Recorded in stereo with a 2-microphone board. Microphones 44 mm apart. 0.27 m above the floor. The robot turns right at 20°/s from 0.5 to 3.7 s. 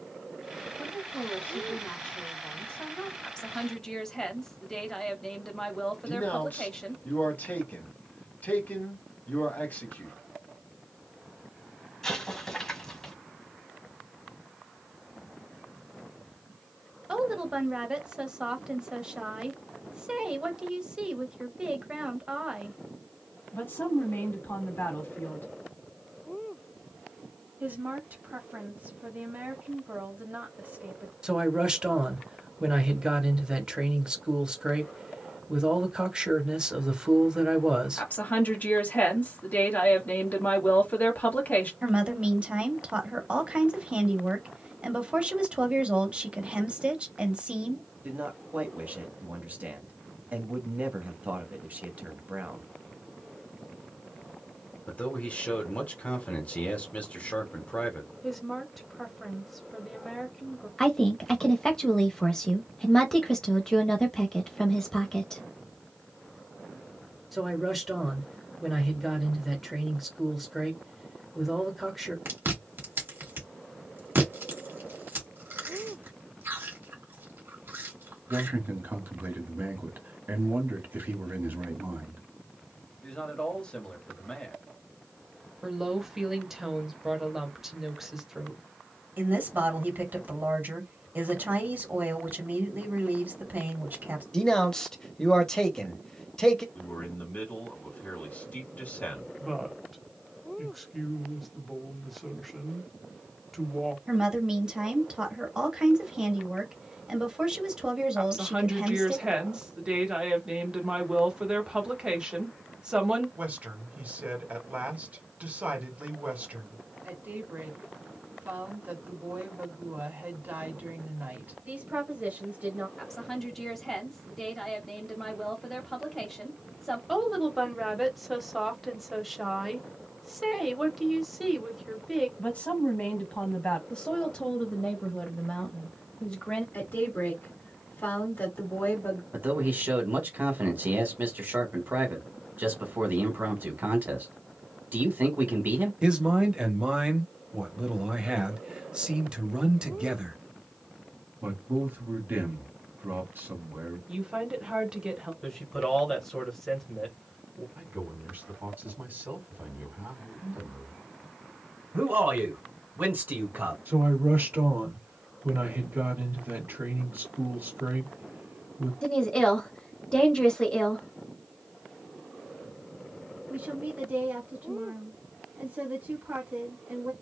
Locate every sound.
0.8 s a woman speaking: 65° left, 1.6 m; by 3.1 s 110° left, 1.6 m
3.2 s a woman speaking: 15° left (ahead or behind), 1.2 m; by 7.0 s 10° left (ahead or behind), 1.2 m
6.1 s a man speaking: 40° left (ahead or behind), 1.6 m
12.0 s an explosion: 10° left (ahead or behind), 1.5 m
17.1 s a woman speaking: 20° right (ahead or behind), 0.9 m
23.5 s a woman speaking: 55° left (ahead or behind), 2.0 m
27.6 s a woman speaking: 50° right (ahead or behind), 2 m
31.2 s a man speaking: 20° right (ahead or behind), 1.1 m
38.0 s a woman speaking: 45° left (ahead or behind), 1.8 m
41.8 s a woman speaking: 30° right (ahead or behind), 1.0 m
48.0 s a man speaking: 40° right (ahead or behind), 1.3 m
54.9 s a man speaking: 35° left (ahead or behind), 1.4 m
58.2 s a woman speaking: centre (ahead or behind), 0.9 m
60.8 s a woman speaking: 15° left (ahead or behind), 0.9 m
67.3 s a man speaking: centre (ahead or behind), 1.4 m
72.2 s chewing: 60° right (ahead or behind), 2.0 m
78.3 s a man speaking: 55° right (ahead or behind), 1.5 m
83.0 s a man speaking: 25° left (ahead or behind), 1.6 m
85.6 s a woman speaking: 10° right (ahead or behind), 1.2 m
89.2 s a woman speaking: 50° right (ahead or behind), 2.5 m
94.3 s a man speaking: 15° left (ahead or behind), 0.9 m
96.8 s a man speaking: 40° left (ahead or behind), 2 m
99.4 s a woman speaking: centre (ahead or behind), 1.1 m
104.1 s a woman speaking: 20° right (ahead or behind), 1.4 m
108.2 s a woman speaking: 20° right (ahead or behind), 1.3 m
113.4 s a man speaking: 40° right (ahead or behind), 1.8 m
117.0 s a woman speaking: 50° right (ahead or behind), 2 m
121.7 s a woman speaking: 40° right (ahead or behind), 1.8 m
123.0 s a woman speaking: 5° left (ahead or behind), 1.1 m
127.1 s a woman speaking: centre (ahead or behind), 1.0 m
132.4 s a woman speaking: 30° left (ahead or behind), 1.6 m
133.9 s a woman speaking: 25° left (ahead or behind), 1.0 m
136.7 s a woman speaking: 50° left (ahead or behind), 2 m
139.3 s a man speaking: 50° right (ahead or behind), 1.8 m
146.0 s a man speaking: 25° right (ahead or behind), 1.0 m
151.4 s a man speaking: 55° right (ahead or behind), 1.8 m
154.1 s a woman speaking: 20° right (ahead or behind), 1.1 m
155.4 s a man speaking: 10° left (ahead or behind), 1.6 m
157.8 s a man speaking: 50° right (ahead or behind), 2.5 m
161.9 s a man speaking: 50° right (ahead or behind), 1.6 m
163.8 s a man speaking: 55° right (ahead or behind), 2.5 m
169.0 s a woman speaking: 20° left (ahead or behind), 1.4 m
173.5 s a woman speaking: 45° right (ahead or behind), 1.3 m